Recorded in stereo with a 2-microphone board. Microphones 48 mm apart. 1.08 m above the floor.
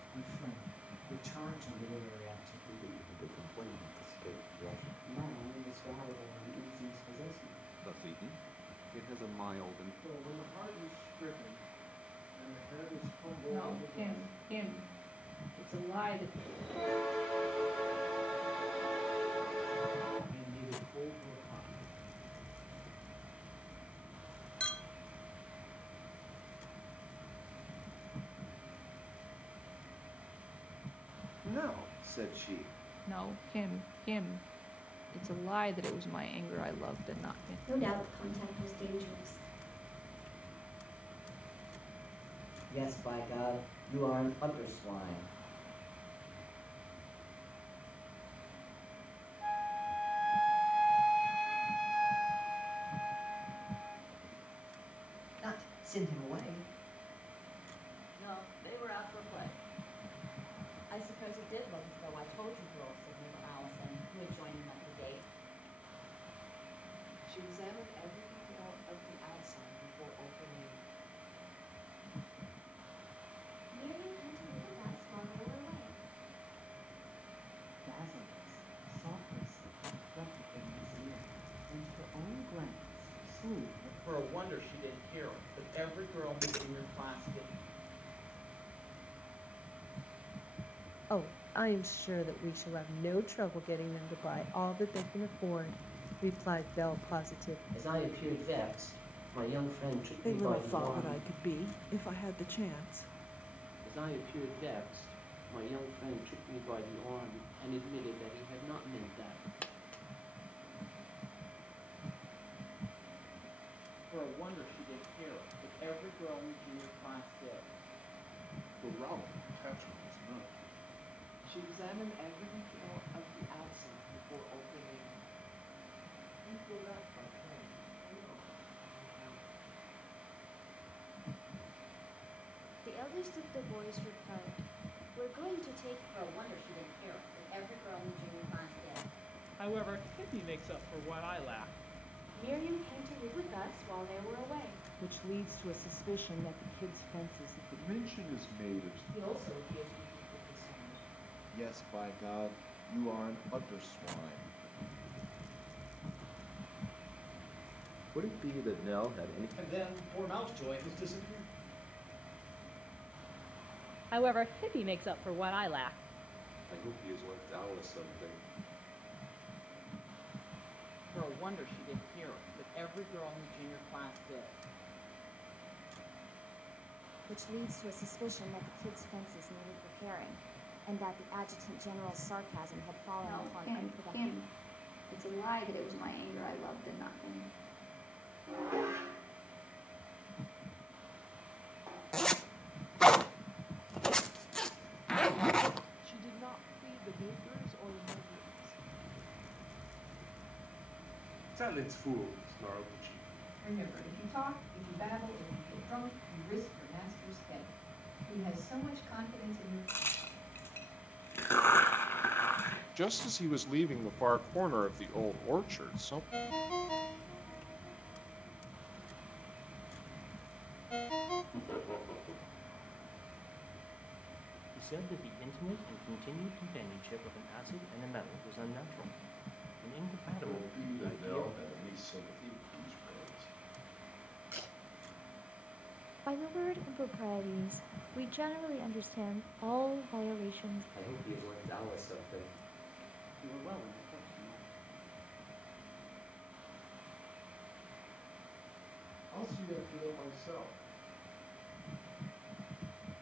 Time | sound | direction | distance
0.1 | a man speaking | 5° right (ahead or behind) | 8 m
2.7 | a man speaking | 80° left | 3.5 m
5.0 | a man speaking | 65° right (ahead or behind) | 7 m
7.8 | a man speaking | 30° right (ahead or behind) | 1.1 m
10.0 | a man speaking | 70° right (ahead or behind) | 8 m
13.5 | a woman speaking | 35° right (ahead or behind) | 7 m
16.4 | a bell | 5° right (ahead or behind) | 9.5 m
20.3 | a man speaking | 10° right (ahead or behind) | 9 m
24.6 | a clink | 20° left (ahead or behind) | 0.6 m
31.4 | a man speaking | 55° right (ahead or behind) | 1.9 m
33.1 | a woman speaking | 15° left (ahead or behind) | 0.7 m
37.7 | a woman speaking | 20° left (ahead or behind) | 4 m
42.7 | a man speaking | 60° left (ahead or behind) | 4 m
49.4 | a flute | 10° right (ahead or behind) | 2 m
55.4 | a man speaking | 10° right (ahead or behind) | 8.5 m
58.2 | a man speaking | 55° left (ahead or behind) | 3.5 m
60.9 | a woman speaking | 40° left (ahead or behind) | 5 m
67.3 | a woman speaking | 15° right (ahead or behind) | 3.5 m
73.7 | a woman speaking | 70° right (ahead or behind) | 9.5 m
77.7 | a woman speaking | 80° right | 1.5 m
84.0 | a woman speaking | 60° right (ahead or behind) | 4 m
86.4 | a finger snap | 70° right (ahead or behind) | 9 m
91.1 | a woman speaking | 60° left (ahead or behind) | 0.6 m
97.7 | a woman speaking | 65° right (ahead or behind) | 5.5 m
100.2 | a woman speaking | 45° left (ahead or behind) | 0.9 m
103.8 | a woman speaking | 30° right (ahead or behind) | 3 m
109.6 | a dropped coin | 30° left (ahead or behind) | 0.8 m
114.1 | a woman speaking | 45° left (ahead or behind) | 1.9 m
118.8 | a man speaking | 75° right (ahead or behind) | 2.5 m
121.5 | a woman speaking | 30° right (ahead or behind) | 2.5 m
126.4 | a man speaking | 55° right (ahead or behind) | 8 m
132.8 | a woman speaking | 20° left (ahead or behind) | 2 m
136.1 | a woman speaking | 60° right (ahead or behind) | 6 m
139.6 | a woman speaking | centre (ahead or behind) | 1.1 m
142.3 | a woman speaking | 40° right (ahead or behind) | 4.5 m
145.0 | a woman speaking | 40° left (ahead or behind) | 0.6 m
147.7 | a man speaking | 30° right (ahead or behind) | 1.6 m
149.1 | a woman speaking | 55° right (ahead or behind) | 6.5 m
151.5 | a man speaking | 10° left (ahead or behind) | 1.9 m
158.2 | a man speaking | 35° right (ahead or behind) | 1.2 m
159.6 | a man speaking | 10° left (ahead or behind) | 6.5 m
164.1 | a woman speaking | 35° right (ahead or behind) | 0.7 m
166.7 | a man speaking | 45° right (ahead or behind) | 3 m
171.1 | a woman speaking | 15° left (ahead or behind) | 1.6 m
177.3 | a woman speaking | 80° right | 1.0 m
183.2 | a woman speaking | 75° left (ahead or behind) | 3.5 m
188.5 | dishes clattering | 75° right (ahead or behind) | 2 m
192.1 | a zipper | 15° left (ahead or behind) | 1.0 m
196.0 | a woman speaking | 20° right (ahead or behind) | 1.1 m
201.6 | a man speaking | 75° right (ahead or behind) | 3 m
203.6 | a woman speaking | 65° right (ahead or behind) | 10 m
209.9 | a crack | 55° left (ahead or behind) | 1.7 m
213.0 | a man speaking | centre (ahead or behind) | 0.6 m
216.3 | a ringtone | 25° left (ahead or behind) | 0.6 m
221.5 | laughter | 35° left (ahead or behind) | 2.5 m
224.8 | a man speaking | 30° left (ahead or behind) | 1.3 m
230.4 | a man speaking | 5° left (ahead or behind) | 7 m
234.5 | a camera shutter | 50° right (ahead or behind) | 8 m
236.3 | a woman speaking | 40° right (ahead or behind) | 0.5 m
240.9 | a man speaking | 60° left (ahead or behind) | 3 m
243.4 | a man speaking | 40° right (ahead or behind) | 1.9 m
249.3 | a man speaking | 20° left (ahead or behind) | 5.5 m